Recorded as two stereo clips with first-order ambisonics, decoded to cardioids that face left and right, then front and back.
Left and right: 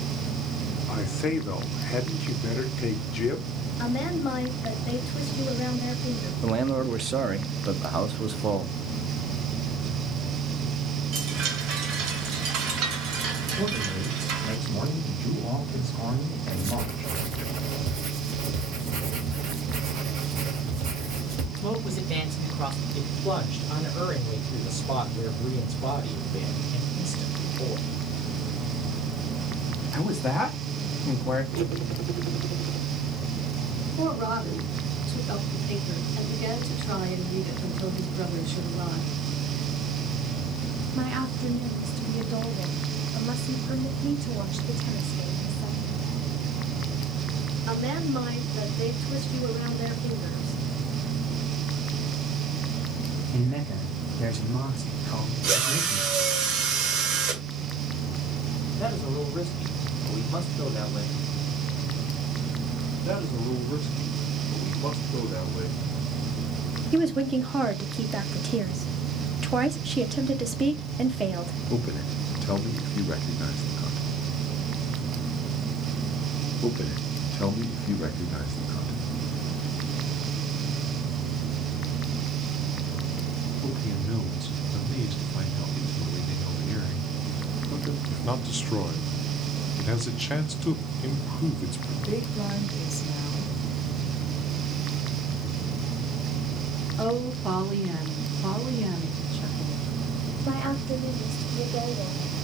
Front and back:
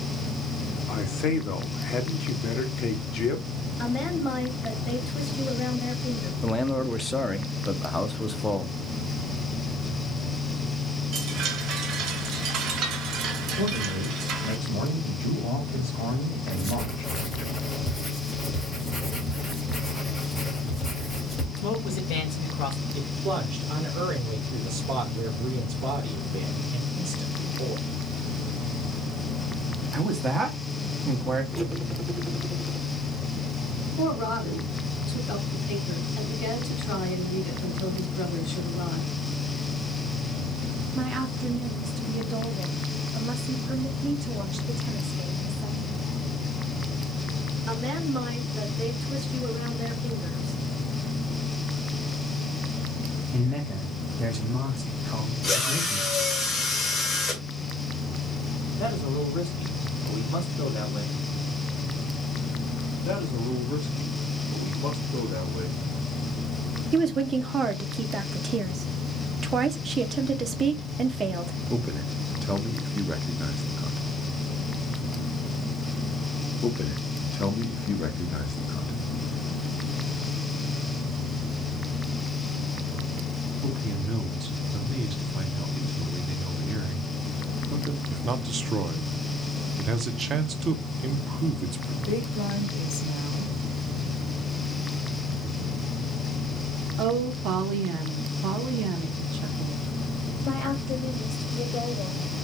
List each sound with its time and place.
0.9 s a man speaking: 35° left, 0.8 m
3.8 s a woman speaking: 50° left, 1.4 m
6.4 s a man speaking: 65° right, 0.6 m
11.1 s a chime: 125° right, 2 m
13.6 s a man speaking: 10° right, 2 m
16.5 s writing: 75° right, 1.9 m
21.6 s a man speaking: 25° right, 1.9 m
22.9 s a man speaking: 165° right, 1.7 m
29.9 s a man speaking: 130° left, 1.1 m
31.5 s cutlery clinking: 90° right, 0.7 m
34.0 s a woman speaking: 55° right, 3 m
41.0 s a woman speaking: 110° right, 0.8 m
47.7 s a woman speaking: 90° right, 1.5 m
53.3 s a man speaking: 100° right, 1.0 m
55.4 s a drill: 70° right, 1.2 m
58.8 s a man speaking: 15° left, 2 m
63.0 s a man speaking: 35° right, 2.5 m
66.9 s a woman speaking: 140° right, 0.7 m
71.7 s a man speaking: 90° left, 0.6 m
76.6 s a man speaking: 20° left, 0.9 m
83.6 s a man speaking: 125° right, 0.9 m
88.1 s a man speaking: 175° right, 0.7 m
92.0 s a woman speaking: straight ahead, 2 m
97.0 s a woman speaking: 155° right, 1.1 m
100.4 s a woman speaking: 50° right, 3 m